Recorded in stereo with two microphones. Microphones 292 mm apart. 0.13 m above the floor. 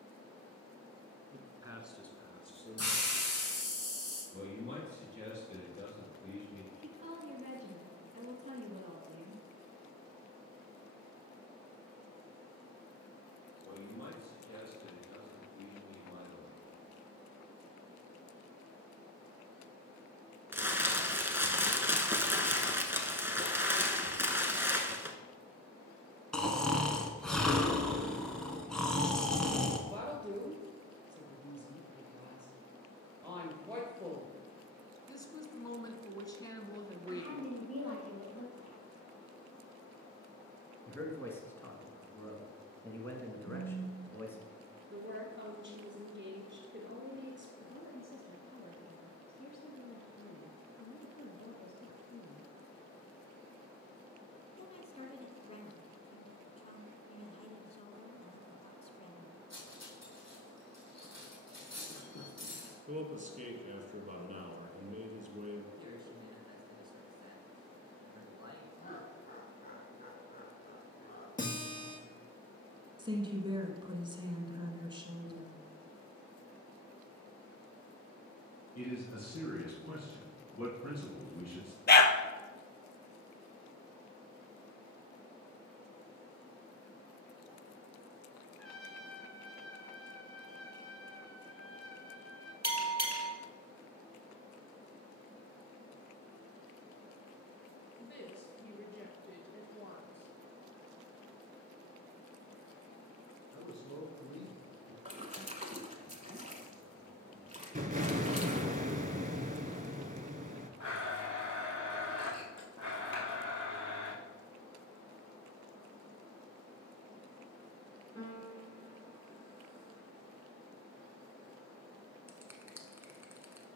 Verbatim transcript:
Past is past. Well, you might suggest that it doesn't please me. Keep calling your regiment. I will tell you what I'll do. Well, you might suggest that it doesn't please me, my lord. He heard voices talking on the road. Then he went in the direction of the voices. The work on which he was engaged could only be explained. Mother and sister colored him. Here's what he went through. The way through the door was not through. Then I started at the ground. John being a height of his own as the box ran. Philip escaped after about an hour and made his way. Saint Hubert put his hand on her shoulder. It is a serious question. What principle we should...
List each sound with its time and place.
1.3 s a man speaking: 25° right (ahead or behind), 1.1 m; by 3.6 s 35° left (ahead or behind), 2 m
2.8 s a hiss: 55° left (ahead or behind), 3 m
4.3 s a man speaking: 25° left (ahead or behind), 2.5 m
6.7 s a woman speaking: 25° right (ahead or behind), 1.7 m
13.6 s a man speaking: 60° left (ahead or behind), 3.5 m
20.5 s crumpling: 10° right (ahead or behind), 0.8 m
26.3 s snoring: centre (ahead or behind), 1.1 m
29.9 s a woman speaking: 5° left (ahead or behind), 2 m
35.1 s a woman speaking: 15° left (ahead or behind), 1.1 m
37.1 s a woman speaking: 55° left (ahead or behind), 3.5 m
40.9 s a man speaking: 10° left (ahead or behind), 1.5 m
43.5 s a phone buzzing: 50° left (ahead or behind), 2.5 m
44.9 s a woman speaking: 40° right (ahead or behind), 1.7 m
47.6 s a woman speaking: 30° left (ahead or behind), 1.1 m
54.6 s a woman speaking: 20° left (ahead or behind), 1.1 m
59.5 s cutlery clinking: 60° left (ahead or behind), 3 m
62.9 s a man speaking: 25° right (ahead or behind), 1.2 m
65.8 s a man speaking: 15° right (ahead or behind), 1.5 m
68.8 s laughter: 30° left (ahead or behind), 1.2 m
71.4 s a guitar: 25° left (ahead or behind), 2.0 m
73.0 s a woman speaking: 15° right (ahead or behind), 1.1 m
78.8 s a man speaking: 60° left (ahead or behind), 3.5 m
81.9 s a dog barking: 35° left (ahead or behind), 0.7 m
88.6 s a trumpet: centre (ahead or behind), 1.9 m
92.6 s a bell: 60° right (ahead or behind), 1.5 m
98.0 s a woman speaking: 40° left (ahead or behind), 2 m
103.5 s a man speaking: 70° left (ahead or behind), 3.5 m
105.0 s a splash: 25° right (ahead or behind), 0.8 m
107.8 s an explosion: 30° right (ahead or behind), 0.6 m
110.8 s a blender: 70° left (ahead or behind), 3.5 m
113.1 s a clap: 45° left (ahead or behind), 2.5 m
118.2 s a piano: 15° left (ahead or behind), 2.5 m
122.3 s a finger snap: 10° right (ahead or behind), 0.9 m